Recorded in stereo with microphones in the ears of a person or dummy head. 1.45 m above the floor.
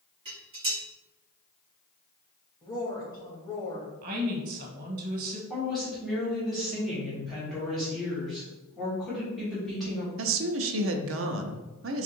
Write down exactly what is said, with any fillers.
Roar upon roar. I need someone to assist. Or was it merely the singing in Pandora's ears? Or could it be the beating of. As soon as she had gone, I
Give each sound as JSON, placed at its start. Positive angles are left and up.
{"t": 0.2, "sound": "dishes clattering", "side_deg": -25, "distance_m": 1.7}
{"t": 2.6, "sound": "a woman speaking", "side_deg": 20, "distance_m": 1.4}
{"t": 4.0, "sound": "a woman speaking", "side_deg": -50, "distance_m": 1.2}
{"t": 5.5, "sound": "a woman speaking", "side_deg": 0, "distance_m": 1.3}
{"t": 10.2, "sound": "a woman speaking", "side_deg": -70, "distance_m": 0.6}